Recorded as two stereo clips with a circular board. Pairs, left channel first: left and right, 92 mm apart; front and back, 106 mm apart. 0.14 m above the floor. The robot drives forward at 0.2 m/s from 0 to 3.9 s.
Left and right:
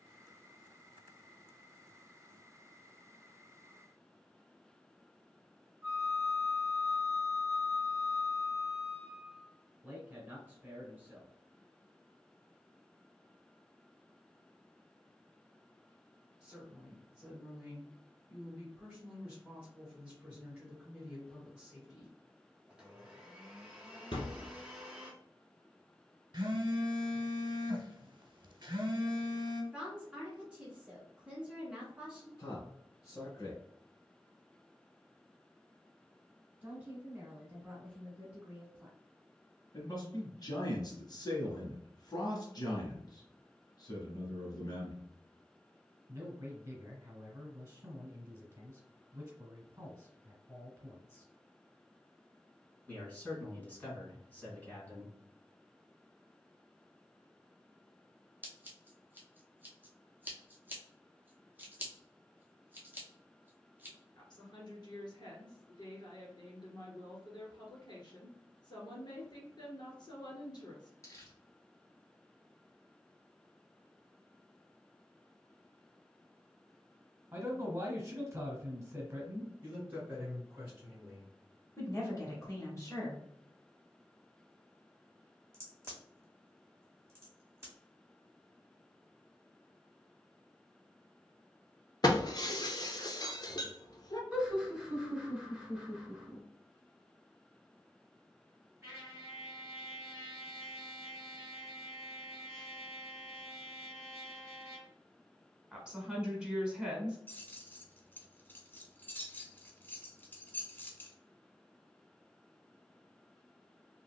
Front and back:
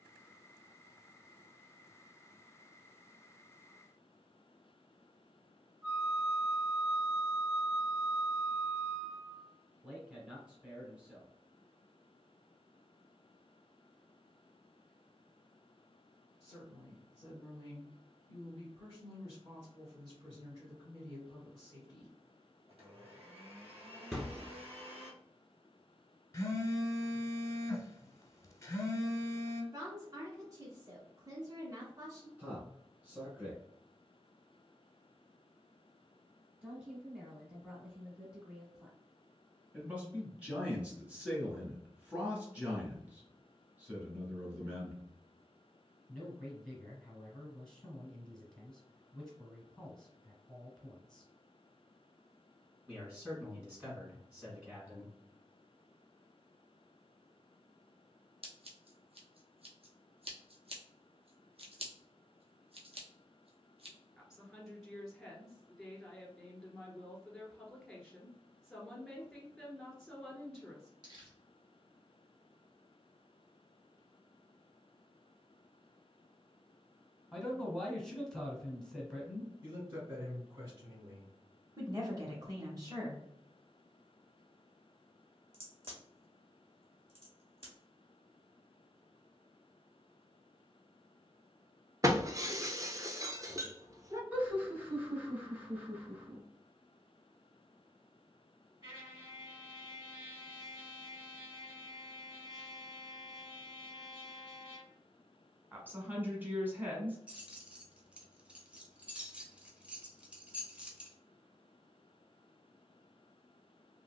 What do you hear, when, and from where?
5.8 s a flute: 135° right, 1.8 m
9.8 s a man speaking: 120° right, 1.3 m
16.4 s a woman speaking: 160° right, 1.9 m
22.7 s a blender: 170° right, 1.5 m
24.1 s a thud: 90° left, 1.5 m
26.3 s a phone buzzing: 60° right, 0.7 m
29.7 s a woman speaking: 160° right, 1.5 m
32.4 s a man speaking: 115° left, 1.3 m
36.6 s a woman speaking: 120° right, 1.0 m
39.7 s a man speaking: 105° left, 1.6 m
46.1 s a man speaking: 80° right, 1.3 m
52.9 s a man speaking: 130° left, 1.8 m
58.4 s scissors: 160° right, 1.0 m
64.2 s a woman speaking: 90° left, 1.8 m
71.0 s crumpling: 145° left, 1.4 m
77.3 s a man speaking: 85° right, 1.3 m
79.6 s a man speaking: 150° right, 1.9 m
81.8 s a woman speaking: 135° left, 1.7 m
85.5 s a crack: 155° right, 1.6 m
92.0 s breaking glass: 125° left, 0.5 m
94.3 s laughter: 150° right, 1.1 m
98.8 s a trumpet: 145° right, 1.9 m
105.7 s a woman speaking: 150° right, 1.1 m
107.3 s keys jangling: 120° left, 0.7 m